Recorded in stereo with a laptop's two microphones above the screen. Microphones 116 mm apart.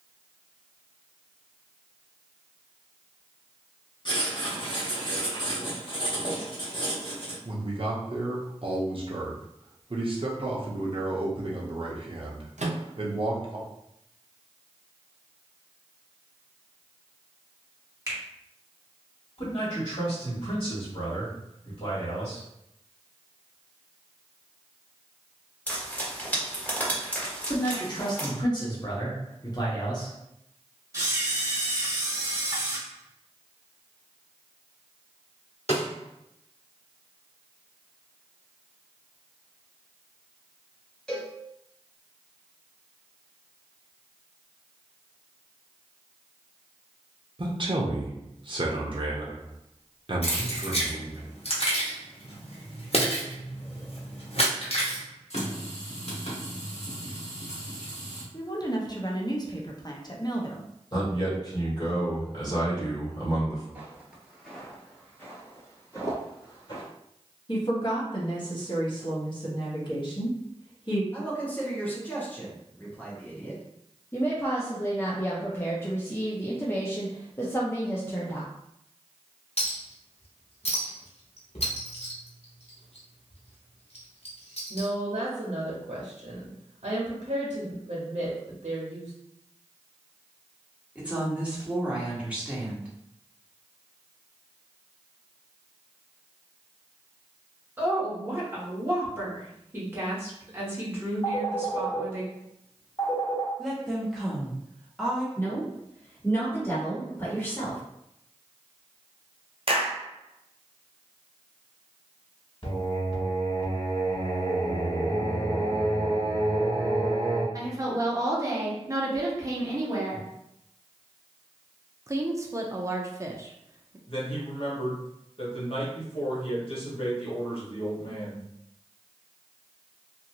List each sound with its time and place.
4.0 s writing: 45° left (ahead or behind), 0.9 m
7.5 s a man speaking: 50° right (ahead or behind), 0.8 m
12.6 s a microwave: 80° right, 0.5 m
18.1 s a finger snap: 20° right (ahead or behind), 1.6 m
19.4 s a man speaking: 45° left (ahead or behind), 1.6 m
25.7 s frying: 10° left (ahead or behind), 1.5 m
27.5 s a man speaking: 40° left (ahead or behind), 0.8 m
30.9 s a camera shutter: 25° right (ahead or behind), 1.5 m
35.7 s a snare drum: 55° left (ahead or behind), 1.0 m
41.1 s a cowbell: 5° left (ahead or behind), 1.1 m
47.4 s a man speaking: 45° right (ahead or behind), 0.7 m
50.2 s keys jangling: 60° left (ahead or behind), 1.1 m
55.3 s a running tap: 65° left (ahead or behind), 1.2 m
58.3 s a woman speaking: 35° left (ahead or behind), 0.7 m
60.9 s a man speaking: 35° left (ahead or behind), 1.7 m
63.8 s footsteps: 15° right (ahead or behind), 1.1 m; by 66.8 s 40° left (ahead or behind), 1.9 m
67.5 s a woman speaking: 45° left (ahead or behind), 1.2 m
71.1 s a man speaking: 15° left (ahead or behind), 0.9 m
74.1 s a woman speaking: 20° left (ahead or behind), 0.6 m
79.6 s a clink: 60° left (ahead or behind), 0.8 m
84.7 s a woman speaking: 80° right, 1.1 m
91.0 s a woman speaking: 10° right (ahead or behind), 1.5 m
97.8 s a woman speaking: 15° right (ahead or behind), 1.4 m
101.2 s a phone ringing: 45° left (ahead or behind), 1.5 m
103.6 s a woman speaking: centre (ahead or behind), 0.8 m
105.4 s a woman speaking: 20° left (ahead or behind), 1.5 m
109.7 s a clap: 55° right (ahead or behind), 0.5 m
112.6 s singing: 45° left (ahead or behind), 1.4 m
117.5 s a woman speaking: 30° right (ahead or behind), 1.1 m
122.1 s a woman speaking: 25° right (ahead or behind), 0.5 m
124.1 s a man speaking: 50° left (ahead or behind), 1.3 m